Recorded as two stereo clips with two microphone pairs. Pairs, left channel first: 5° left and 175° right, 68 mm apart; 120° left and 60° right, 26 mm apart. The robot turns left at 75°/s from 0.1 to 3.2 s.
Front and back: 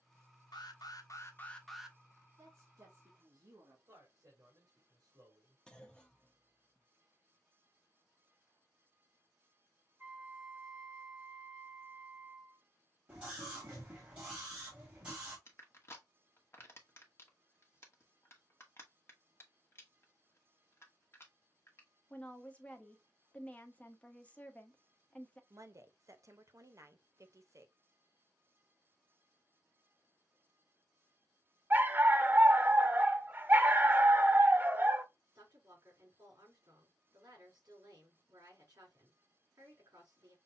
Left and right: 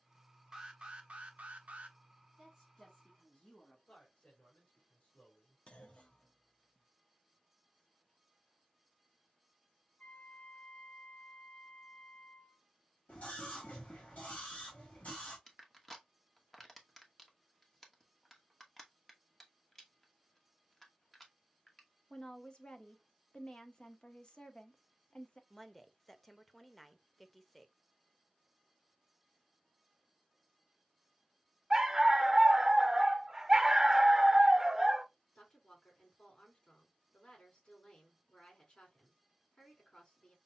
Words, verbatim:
That's just because you are. "Start," said Norman, speaking slowly. When all was ready, the man sent for his servant and said, Monday, September twenty-ninth, fifty-six. Doctor Walker and Paul Armstrong, the latter still lame where I had shot him, hurried across to the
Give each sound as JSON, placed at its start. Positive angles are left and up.
{"t": 0.5, "sound": "an alarm", "azimuth_deg": 5, "distance_m": 0.6}
{"t": 2.4, "sound": "a woman speaking", "azimuth_deg": -130, "distance_m": 1.9}
{"t": 3.9, "sound": "a man speaking", "azimuth_deg": 145, "distance_m": 3.0}
{"t": 5.7, "sound": "a clunk", "azimuth_deg": 85, "distance_m": 0.8}
{"t": 10.0, "sound": "a flute", "azimuth_deg": 140, "distance_m": 1.9}
{"t": 13.1, "sound": "a scream", "azimuth_deg": 120, "distance_m": 1.6}
{"t": 15.5, "sound": "crushing", "azimuth_deg": 45, "distance_m": 0.9}
{"t": 22.1, "sound": "a woman speaking", "azimuth_deg": 70, "distance_m": 0.8}
{"t": 25.5, "sound": "a woman speaking", "azimuth_deg": -165, "distance_m": 0.6}
{"t": 31.7, "sound": "a dog barking", "azimuth_deg": -140, "distance_m": 0.5}
{"t": 35.4, "sound": "a woman speaking", "azimuth_deg": 160, "distance_m": 3.0}